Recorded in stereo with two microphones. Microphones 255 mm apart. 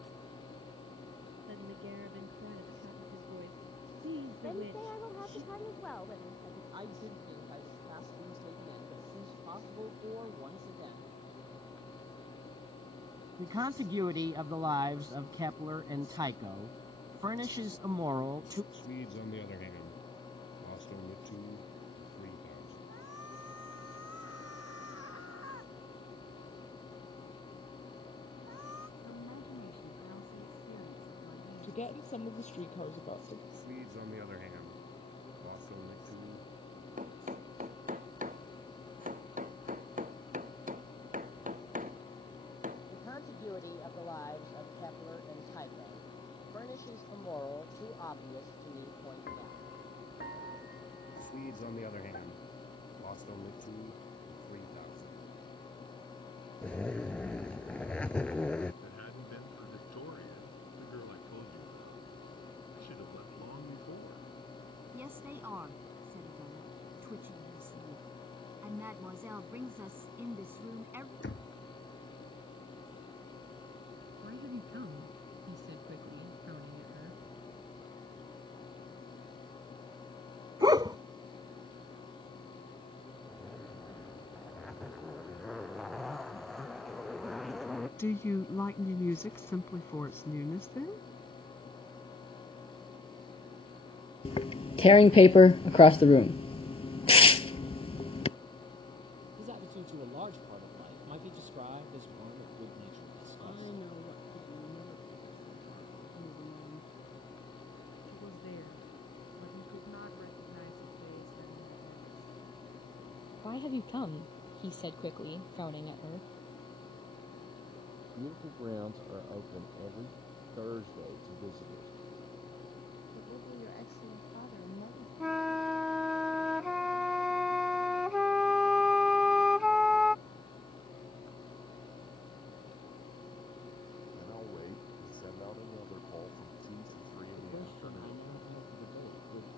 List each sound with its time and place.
1.5 s a woman speaking: 50° right (ahead or behind)
4.4 s a woman speaking: 5° left (ahead or behind)
6.7 s a woman speaking: 15° right (ahead or behind)
13.4 s a man speaking: 15° right (ahead or behind)
18.7 s a man speaking: 50° left (ahead or behind)
22.9 s a shout: 70° left (ahead or behind)
29.0 s a woman speaking: 85° left
31.6 s a woman speaking: 25° left (ahead or behind)
33.5 s a man speaking: 45° right (ahead or behind)
37.0 s a thud: 30° right (ahead or behind)
42.9 s a man speaking: 10° left (ahead or behind)
49.3 s a piano: 40° left (ahead or behind)
51.2 s a man speaking: 30° left (ahead or behind)
56.6 s a zipper: 5° left (ahead or behind)
58.8 s a man speaking: 75° left (ahead or behind)
64.9 s a woman speaking: 10° right (ahead or behind)
71.2 s a door slam: 45° left (ahead or behind)
74.2 s a woman speaking: 50° right (ahead or behind)
80.6 s a dog barking: 15° right (ahead or behind)
83.3 s a zipper: centre (ahead or behind)
88.0 s a woman speaking: 10° left (ahead or behind)
94.2 s tearing paper: 20° left (ahead or behind)
99.4 s a man speaking: 30° right (ahead or behind)
103.4 s a woman speaking: 20° left (ahead or behind)
108.1 s a woman speaking: 60° left (ahead or behind)
113.4 s a woman speaking: 15° left (ahead or behind)
118.1 s a man speaking: 15° right (ahead or behind)
123.2 s a woman speaking: 40° left (ahead or behind)
125.2 s a flute: centre (ahead or behind)
134.2 s a man speaking: 20° left (ahead or behind)
137.4 s a man speaking: 75° left (ahead or behind)